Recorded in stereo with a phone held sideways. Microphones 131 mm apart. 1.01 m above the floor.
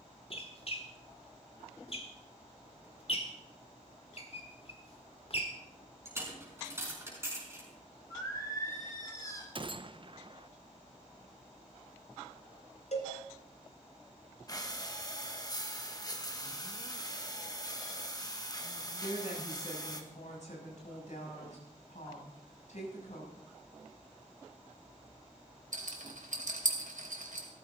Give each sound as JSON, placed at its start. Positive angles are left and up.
{"t": 0.3, "sound": "a squeak", "side_deg": 45, "distance_m": 1.6}
{"t": 6.0, "sound": "a dropped coin", "side_deg": -20, "distance_m": 5.5}
{"t": 8.1, "sound": "singing", "side_deg": 25, "distance_m": 3.5}
{"t": 9.6, "sound": "a gunshot", "side_deg": -40, "distance_m": 0.5}
{"t": 12.9, "sound": "a cowbell", "side_deg": 60, "distance_m": 2.5}
{"t": 14.5, "sound": "breathing", "side_deg": 30, "distance_m": 1.4}
{"t": 19.0, "sound": "a woman speaking", "side_deg": 65, "distance_m": 7.0}
{"t": 25.7, "sound": "a rattle", "side_deg": -85, "distance_m": 3.0}